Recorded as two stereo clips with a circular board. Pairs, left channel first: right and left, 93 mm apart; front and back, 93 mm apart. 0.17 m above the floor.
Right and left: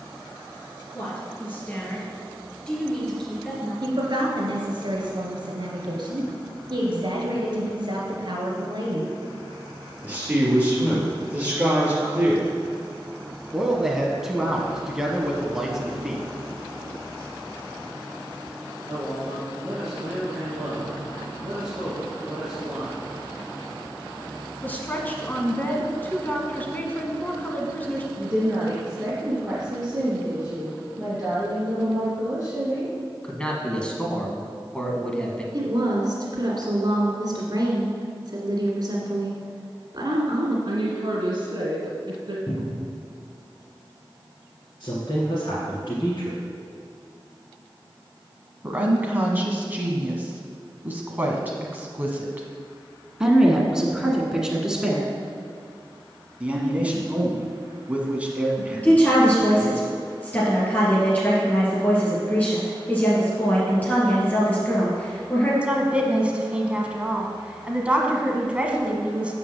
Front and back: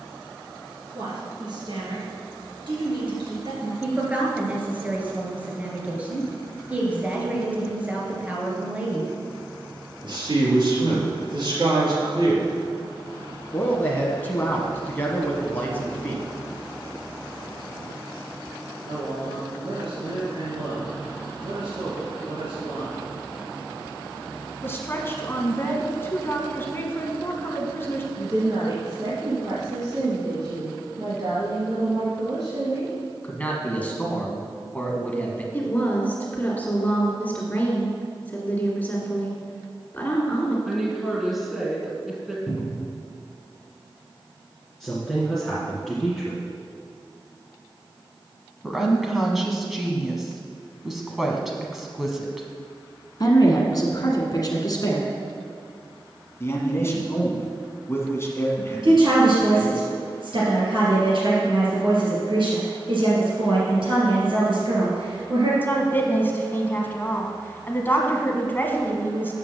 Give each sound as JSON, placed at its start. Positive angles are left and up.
{"t": 0.9, "sound": "a woman speaking", "azimuth_deg": -150, "distance_m": 3.0}
{"t": 3.8, "sound": "a woman speaking", "azimuth_deg": 110, "distance_m": 2.5}
{"t": 10.0, "sound": "a man speaking", "azimuth_deg": 160, "distance_m": 3.5}
{"t": 13.5, "sound": "a man speaking", "azimuth_deg": 15, "distance_m": 1.0}
{"t": 18.8, "sound": "a man speaking", "azimuth_deg": 170, "distance_m": 3.0}
{"t": 24.6, "sound": "a woman speaking", "azimuth_deg": -35, "distance_m": 1.4}
{"t": 28.2, "sound": "a woman speaking", "azimuth_deg": 160, "distance_m": 3.0}
{"t": 33.2, "sound": "a man speaking", "azimuth_deg": -30, "distance_m": 1.5}
{"t": 35.5, "sound": "a woman speaking", "azimuth_deg": 65, "distance_m": 2.5}
{"t": 40.6, "sound": "a woman speaking", "azimuth_deg": 90, "distance_m": 1.5}
{"t": 42.5, "sound": "a cupboard door", "azimuth_deg": -100, "distance_m": 2.0}
{"t": 44.8, "sound": "a woman speaking", "azimuth_deg": -85, "distance_m": 1.9}
{"t": 48.6, "sound": "a woman speaking", "azimuth_deg": 95, "distance_m": 1.0}
{"t": 53.2, "sound": "a woman speaking", "azimuth_deg": 10, "distance_m": 1.5}
{"t": 56.4, "sound": "a man speaking", "azimuth_deg": 25, "distance_m": 1.5}
{"t": 58.8, "sound": "a woman speaking", "azimuth_deg": -160, "distance_m": 3.0}
{"t": 65.6, "sound": "a woman speaking", "azimuth_deg": 30, "distance_m": 1.3}